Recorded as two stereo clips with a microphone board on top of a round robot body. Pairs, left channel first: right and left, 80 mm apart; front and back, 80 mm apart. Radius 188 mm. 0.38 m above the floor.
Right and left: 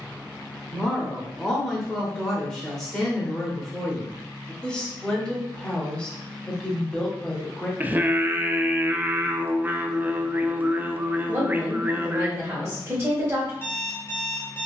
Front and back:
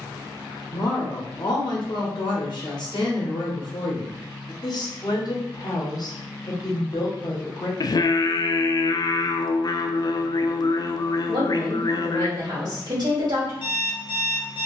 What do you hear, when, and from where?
0.7 s a woman speaking: 15° right, 1.1 m
4.6 s a woman speaking: 10° right, 1.2 m
7.8 s singing: 25° left, 0.5 m
11.3 s a woman speaking: 160° left, 1.9 m
13.6 s an alarm clock: 25° right, 0.9 m